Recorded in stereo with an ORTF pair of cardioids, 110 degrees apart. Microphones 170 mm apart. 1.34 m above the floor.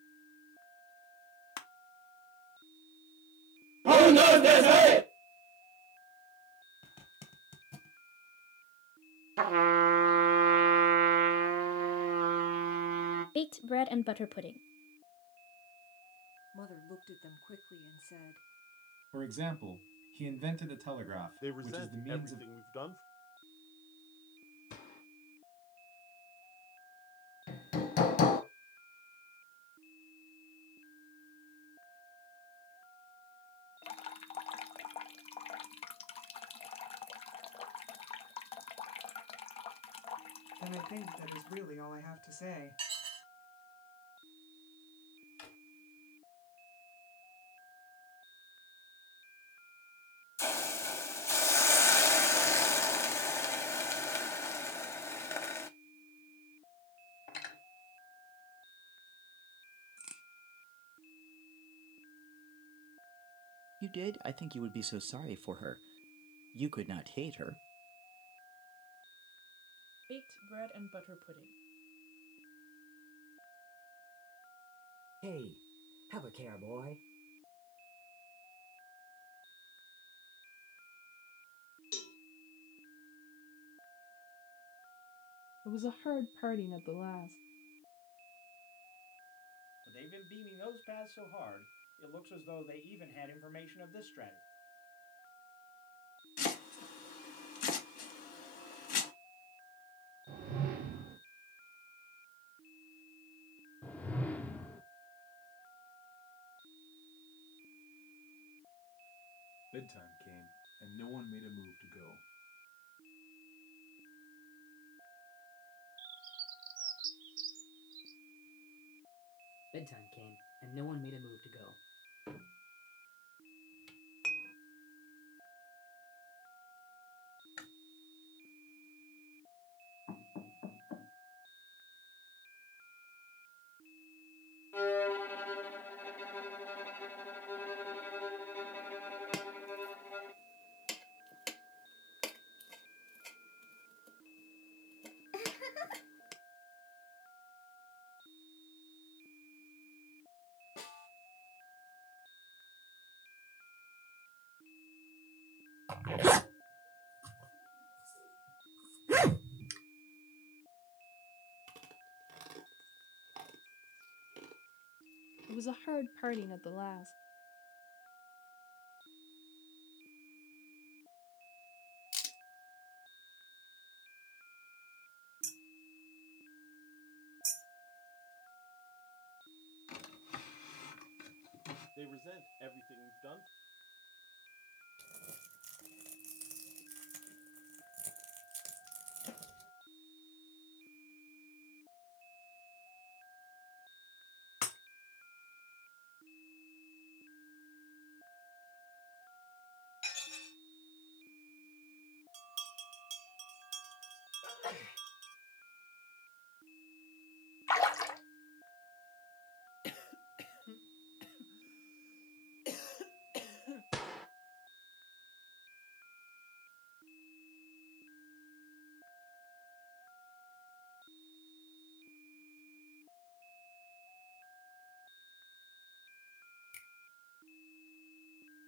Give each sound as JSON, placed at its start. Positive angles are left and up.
{"t": 1.6, "sound": "crushing", "azimuth_deg": 70, "distance_m": 0.9}
{"t": 3.9, "sound": "a shout", "azimuth_deg": -45, "distance_m": 0.8}
{"t": 6.8, "sound": "a zipper", "azimuth_deg": 35, "distance_m": 1.1}
{"t": 9.4, "sound": "a trumpet", "azimuth_deg": -65, "distance_m": 0.9}
{"t": 13.3, "sound": "a woman speaking", "azimuth_deg": 35, "distance_m": 0.5}
{"t": 16.5, "sound": "a woman speaking", "azimuth_deg": 65, "distance_m": 1.0}
{"t": 19.1, "sound": "a man speaking", "azimuth_deg": -45, "distance_m": 1.4}
{"t": 21.4, "sound": "a man speaking", "azimuth_deg": 20, "distance_m": 0.7}
{"t": 24.7, "sound": "a gunshot", "azimuth_deg": 60, "distance_m": 1.7}
{"t": 27.5, "sound": "hammering", "azimuth_deg": 60, "distance_m": 1.5}
{"t": 33.8, "sound": "dripping", "azimuth_deg": 35, "distance_m": 0.5}
{"t": 40.6, "sound": "a woman speaking", "azimuth_deg": 65, "distance_m": 1.8}
{"t": 42.8, "sound": "dishes clattering", "azimuth_deg": -35, "distance_m": 1.2}
{"t": 45.4, "sound": "a drawer", "azimuth_deg": 70, "distance_m": 1.9}
{"t": 50.4, "sound": "a hiss", "azimuth_deg": 15, "distance_m": 0.6}
{"t": 57.3, "sound": "cutlery clinking", "azimuth_deg": 65, "distance_m": 1.7}
{"t": 60.0, "sound": "a crack", "azimuth_deg": -5, "distance_m": 0.5}
{"t": 63.8, "sound": "a man speaking", "azimuth_deg": -35, "distance_m": 0.5}
{"t": 70.1, "sound": "a woman speaking", "azimuth_deg": -30, "distance_m": 1.1}
{"t": 75.2, "sound": "a man speaking", "azimuth_deg": -25, "distance_m": 0.9}
{"t": 81.9, "sound": "a cowbell", "azimuth_deg": 65, "distance_m": 1.9}
{"t": 85.7, "sound": "a woman speaking", "azimuth_deg": 60, "distance_m": 0.5}
{"t": 89.9, "sound": "a man speaking", "azimuth_deg": 65, "distance_m": 1.6}
{"t": 96.4, "sound": "chopping", "azimuth_deg": 60, "distance_m": 1.5}
{"t": 100.3, "sound": "a whoosh", "azimuth_deg": -65, "distance_m": 0.9}
{"t": 103.8, "sound": "a whoosh", "azimuth_deg": 10, "distance_m": 0.7}
{"t": 109.7, "sound": "a man speaking", "azimuth_deg": 50, "distance_m": 1.3}
{"t": 116.0, "sound": "a bird", "azimuth_deg": -60, "distance_m": 0.7}
{"t": 119.7, "sound": "a man speaking", "azimuth_deg": 55, "distance_m": 1.0}
{"t": 122.3, "sound": "a cupboard door", "azimuth_deg": 0, "distance_m": 0.8}
{"t": 124.2, "sound": "dishes clattering", "azimuth_deg": 5, "distance_m": 0.8}
{"t": 127.6, "sound": "chewing", "azimuth_deg": 60, "distance_m": 1.5}
{"t": 130.1, "sound": "knocking", "azimuth_deg": 65, "distance_m": 2.0}
{"t": 134.7, "sound": "a violin", "azimuth_deg": 10, "distance_m": 0.6}
{"t": 139.3, "sound": "chopping", "azimuth_deg": 0, "distance_m": 0.8}
{"t": 145.3, "sound": "a giggle", "azimuth_deg": 55, "distance_m": 1.4}
{"t": 150.8, "sound": "a snare drum", "azimuth_deg": 70, "distance_m": 1.7}
{"t": 155.9, "sound": "a zipper", "azimuth_deg": -15, "distance_m": 0.5}
{"t": 161.7, "sound": "chewing", "azimuth_deg": -55, "distance_m": 1.1}
{"t": 165.5, "sound": "a woman speaking", "azimuth_deg": 45, "distance_m": 0.5}
{"t": 172.1, "sound": "a crack", "azimuth_deg": 65, "distance_m": 1.7}
{"t": 175.4, "sound": "hammering", "azimuth_deg": -55, "distance_m": 1.3}
{"t": 179.9, "sound": "a drawer", "azimuth_deg": 60, "distance_m": 1.7}
{"t": 182.0, "sound": "a man speaking", "azimuth_deg": -35, "distance_m": 1.0}
{"t": 185.0, "sound": "crumpling", "azimuth_deg": -45, "distance_m": 1.2}
{"t": 189.3, "sound": "a snare drum", "azimuth_deg": 50, "distance_m": 0.6}
{"t": 194.6, "sound": "breaking glass", "azimuth_deg": 65, "distance_m": 1.6}
{"t": 200.0, "sound": "dishes clattering", "azimuth_deg": 45, "distance_m": 1.2}
{"t": 202.3, "sound": "a bell", "azimuth_deg": -45, "distance_m": 0.6}
{"t": 204.4, "sound": "a sneeze", "azimuth_deg": 70, "distance_m": 1.7}
{"t": 207.7, "sound": "a splash", "azimuth_deg": 20, "distance_m": 0.7}
{"t": 209.8, "sound": "a cough", "azimuth_deg": 65, "distance_m": 0.8}
{"t": 213.9, "sound": "a gunshot", "azimuth_deg": 0, "distance_m": 0.8}
{"t": 226.7, "sound": "a finger snap", "azimuth_deg": 60, "distance_m": 1.6}